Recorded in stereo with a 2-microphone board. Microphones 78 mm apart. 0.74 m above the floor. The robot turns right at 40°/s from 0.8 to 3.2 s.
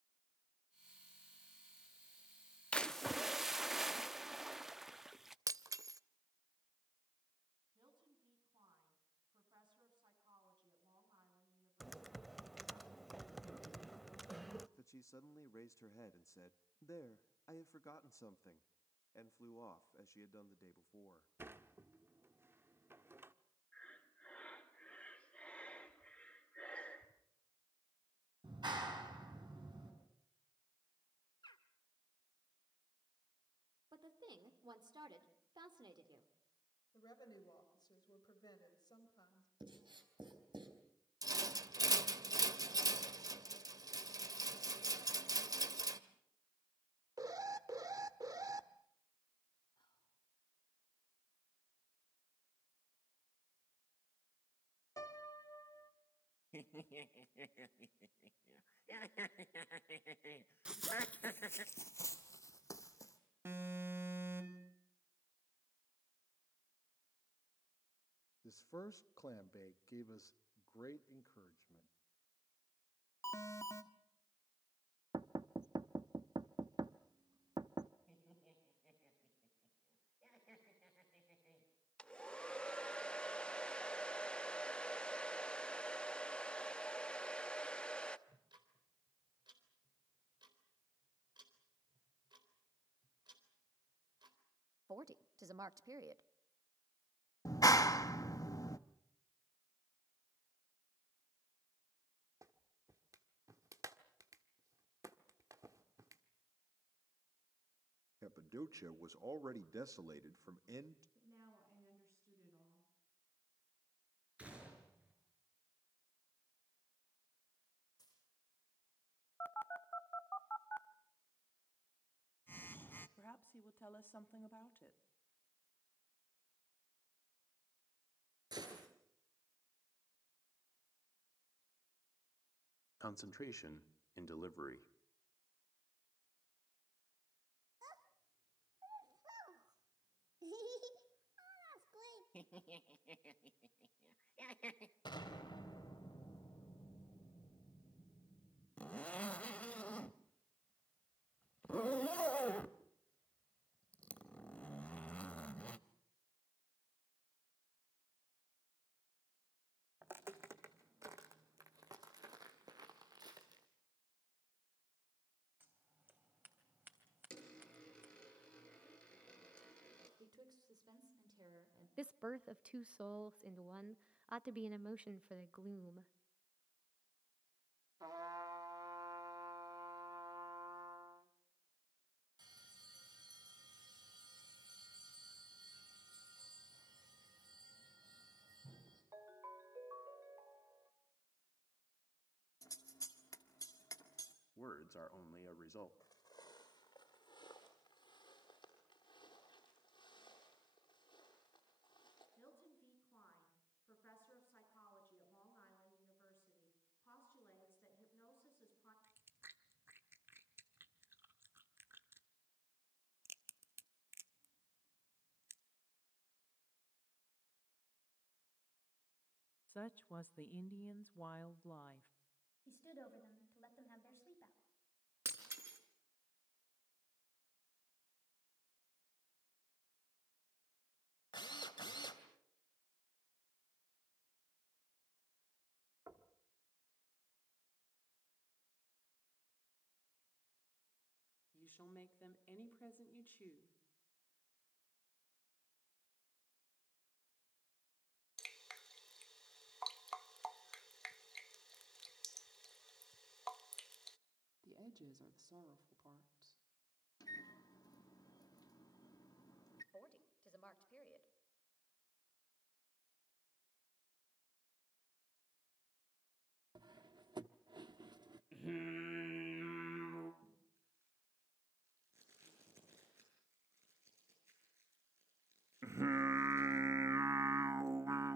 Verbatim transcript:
Milton B. Klein, professor of psychology at Long Island University. That she suddenly raised her head and said, "There, I have forgotten something," and flew off as she had done the day before. But the thing, once started, fascinated you. The revenue officers were prevented sometimes. This first clam bake gave us great encouragement. Forty, 'tis a marked period. Cappadocia was already desolated from end. But now I understood it all. Perhaps he will tell us something about it. Concentration in delivery. Betwixt suspense and terror, and this birth of two souls into one ought to be an emotion for the gloom. Words are only a result. Milton B. Klein, professor of psychology at Long Island University, postulates that hypnosis is part... Such was the Indians' wild life. He stood over them to let them have their sleep out. You shall make them any present you choose. The edges are the sorrowful parts. Forty, 'tis a marked period.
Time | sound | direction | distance
2.7 | a splash | 15° left (ahead or behind) | 0.6 m
5.5 | breaking glass | 45° right (ahead or behind) | 0.6 m
7.8 | a woman speaking | 80° right | 8 m
11.8 | typing on a keyboard | centre (ahead or behind) | 0.7 m
14.8 | a man speaking | 40° left (ahead or behind) | 0.8 m
21.4 | a sliding door | 30° right (ahead or behind) | 0.9 m
23.7 | breathing | 15° left (ahead or behind) | 2.5 m
28.4 | a clap | 75° right (ahead or behind) | 6.5 m
31.4 | a bird | 70° left (ahead or behind) | 1.4 m
33.9 | a woman speaking | 70° right (ahead or behind) | 2.5 m
36.9 | a woman speaking | 60° left (ahead or behind) | 4.5 m
39.6 | writing | 85° right | 4.5 m
41.2 | a rattle | 55° right (ahead or behind) | 1.2 m
47.2 | an alarm | 50° right (ahead or behind) | 1.2 m
49.8 | whispering | 70° left (ahead or behind) | 3 m
55.0 | a piano | 45° left (ahead or behind) | 2.5 m
56.5 | laughter | 30° left (ahead or behind) | 0.8 m
60.6 | running footsteps | 10° right (ahead or behind) | 0.7 m
63.5 | an alarm | 30° right (ahead or behind) | 1.9 m
68.4 | a man speaking | 45° left (ahead or behind) | 0.8 m
73.2 | an alarm | 40° left (ahead or behind) | 1.4 m
75.1 | knocking | 65° right (ahead or behind) | 0.6 m
78.1 | laughter | centre (ahead or behind) | 5 m
82.0 | a hair dryer | 10° left (ahead or behind) | 1.0 m
88.3 | ticking | 70° right (ahead or behind) | 4 m
94.9 | a woman speaking | 50° right (ahead or behind) | 0.8 m
97.5 | a clap | 45° left (ahead or behind) | 0.9 m
102.4 | a clap | 45° right (ahead or behind) | 1.4 m
108.2 | a man speaking | 45° right (ahead or behind) | 0.9 m
111.2 | a woman speaking | 40° right (ahead or behind) | 8.5 m
114.4 | a gunshot | 15° right (ahead or behind) | 7 m
118.0 | a dropped coin | 55° left (ahead or behind) | 9.5 m
119.4 | a phone buzzing | 25° left (ahead or behind) | 1.0 m
123.2 | a woman speaking | 25° left (ahead or behind) | 1.2 m
128.5 | a gunshot | 60° right (ahead or behind) | 5 m
133.0 | a man speaking | 45° left (ahead or behind) | 0.9 m
137.8 | a child speaking | 60° right (ahead or behind) | 0.9 m
142.3 | laughter | 15° left (ahead or behind) | 1.2 m
145.1 | an explosion | 75° left (ahead or behind) | 4.5 m
148.8 | a zipper | 15° left (ahead or behind) | 0.8 m
160.0 | footsteps | 25° right (ahead or behind) | 1.8 m
165.6 | scissors | 25° right (ahead or behind) | 2.5 m
167.3 | a dropped coin | 15° left (ahead or behind) | 5.5 m
170.2 | a woman speaking | 60° right (ahead or behind) | 3 m
172.0 | a woman speaking | 15° right (ahead or behind) | 0.6 m
178.0 | a trumpet | 55° right (ahead or behind) | 2 m
182.4 | a bell | 65° right (ahead or behind) | 5 m
189.1 | a ringtone | 40° right (ahead or behind) | 2.5 m
192.6 | scissors | 45° left (ahead or behind) | 2 m
194.6 | a man speaking | 40° left (ahead or behind) | 1.3 m
196.0 | footsteps | 50° left (ahead or behind) | 3.5 m
202.4 | a woman speaking | 30° left (ahead or behind) | 10 m
209.0 | chewing | 30° right (ahead or behind) | 1.0 m
213.2 | a crack | 35° right (ahead or behind) | 0.5 m
219.7 | a woman speaking | 20° left (ahead or behind) | 0.6 m
222.7 | a woman speaking | 35° left (ahead or behind) | 4.5 m
225.2 | breaking glass | 40° right (ahead or behind) | 4.5 m
231.3 | a drill | 80° left | 3 m
236.1 | knocking | 45° right (ahead or behind) | 1.8 m
241.5 | a woman speaking | 25° left (ahead or behind) | 2.5 m
248.4 | dripping | 5° left (ahead or behind) | 0.6 m
254.6 | a woman speaking | 60° right (ahead or behind) | 2 m
257.2 | a microwave | 55° left (ahead or behind) | 1.2 m
259.9 | a woman speaking | 15° left (ahead or behind) | 2.5 m
266.8 | cutlery clinking | 70° right (ahead or behind) | 0.8 m
268.5 | singing | centre (ahead or behind) | 4.5 m
270.4 | tape being pulled | 35° right (ahead or behind) | 8.5 m
275.8 | singing | 40° right (ahead or behind) | 0.5 m